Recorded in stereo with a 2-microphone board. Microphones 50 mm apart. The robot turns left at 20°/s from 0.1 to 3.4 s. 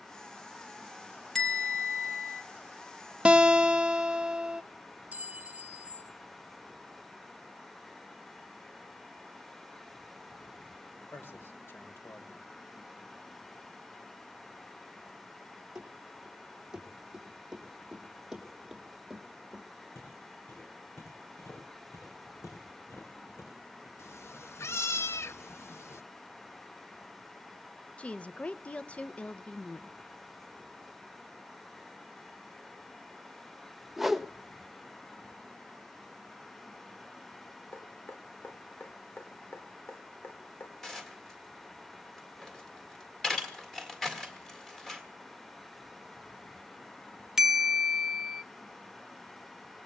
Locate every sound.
1.4 s a bell: 15° left (ahead or behind), 2.5 m; by 2.4 s 35° left (ahead or behind), 2.5 m
3.2 s a guitar: 20° right (ahead or behind), 0.6 m; by 4.6 s 15° right (ahead or behind), 0.6 m
5.1 s a clink: 25° right (ahead or behind), 1.3 m
11.1 s a man speaking: 50° left (ahead or behind), 1.8 m
15.8 s running footsteps: 10° right (ahead or behind), 4 m; by 19.7 s 5° right (ahead or behind), 2 m
19.9 s footsteps: 55° left (ahead or behind), 5.5 m; by 23.9 s 80° left, 6 m
24.0 s a cat meowing: 60° left (ahead or behind), 0.5 m
28.0 s a woman speaking: 25° left (ahead or behind), 0.5 m
34.0 s a whoosh: 5° right (ahead or behind), 0.5 m
37.7 s dripping: 45° left (ahead or behind), 1.9 m
40.8 s dishes clattering: 5° left (ahead or behind), 1.8 m
47.4 s a bell: 10° right (ahead or behind), 0.8 m